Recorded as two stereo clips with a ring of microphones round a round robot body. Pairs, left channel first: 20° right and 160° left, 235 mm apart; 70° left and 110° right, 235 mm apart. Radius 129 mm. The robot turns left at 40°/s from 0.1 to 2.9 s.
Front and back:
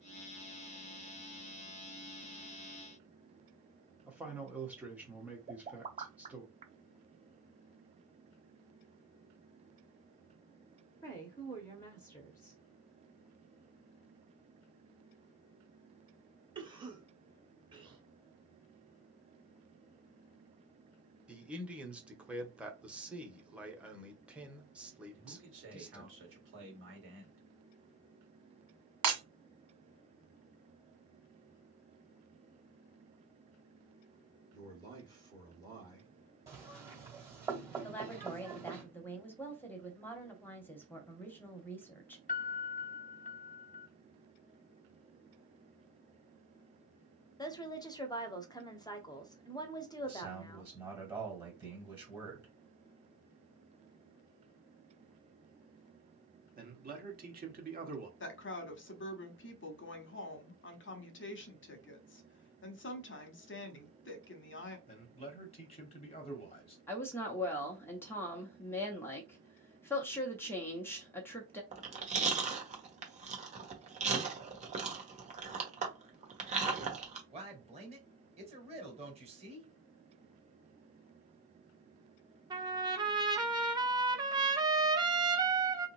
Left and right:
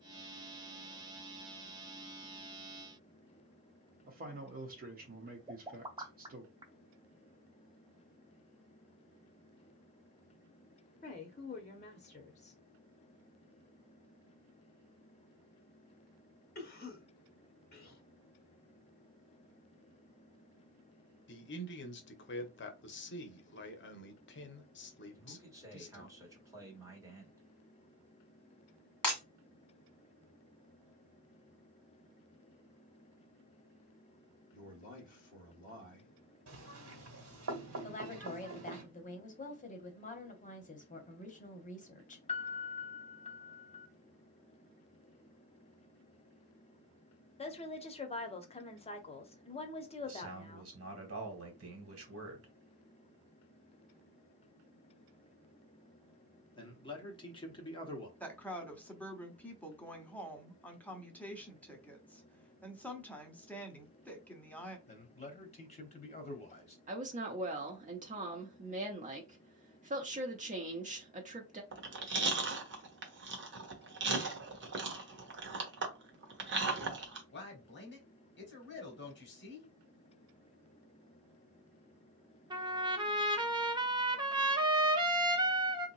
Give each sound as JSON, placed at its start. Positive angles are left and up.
{"t": 4.1, "sound": "a man speaking", "azimuth_deg": -120, "distance_m": 1.1}
{"t": 5.5, "sound": "a pop", "azimuth_deg": -170, "distance_m": 0.7}
{"t": 11.0, "sound": "a woman speaking", "azimuth_deg": 45, "distance_m": 0.9}
{"t": 16.6, "sound": "a cough", "azimuth_deg": 95, "distance_m": 1.7}
{"t": 21.3, "sound": "a man speaking", "azimuth_deg": 75, "distance_m": 1.0}
{"t": 25.1, "sound": "a man speaking", "azimuth_deg": 175, "distance_m": 1.9}
{"t": 29.0, "sound": "breaking glass", "azimuth_deg": 150, "distance_m": 1.9}
{"t": 34.5, "sound": "a man speaking", "azimuth_deg": 100, "distance_m": 1.4}
{"t": 36.5, "sound": "knocking", "azimuth_deg": -125, "distance_m": 1.8}
{"t": 37.8, "sound": "a woman speaking", "azimuth_deg": 55, "distance_m": 1.2}
{"t": 42.3, "sound": "a piano", "azimuth_deg": 15, "distance_m": 0.6}
{"t": 47.4, "sound": "a woman speaking", "azimuth_deg": 35, "distance_m": 1.0}
{"t": 50.0, "sound": "a man speaking", "azimuth_deg": -130, "distance_m": 1.9}
{"t": 56.6, "sound": "a man speaking", "azimuth_deg": 130, "distance_m": 1.4}
{"t": 58.2, "sound": "a woman speaking", "azimuth_deg": -15, "distance_m": 1.1}
{"t": 64.9, "sound": "a man speaking", "azimuth_deg": 25, "distance_m": 1.0}
{"t": 66.9, "sound": "a woman speaking", "azimuth_deg": -95, "distance_m": 0.9}
{"t": 71.7, "sound": "chewing", "azimuth_deg": -145, "distance_m": 1.2}
{"t": 77.3, "sound": "a man speaking", "azimuth_deg": 95, "distance_m": 1.7}
{"t": 82.5, "sound": "a trumpet", "azimuth_deg": -155, "distance_m": 0.9}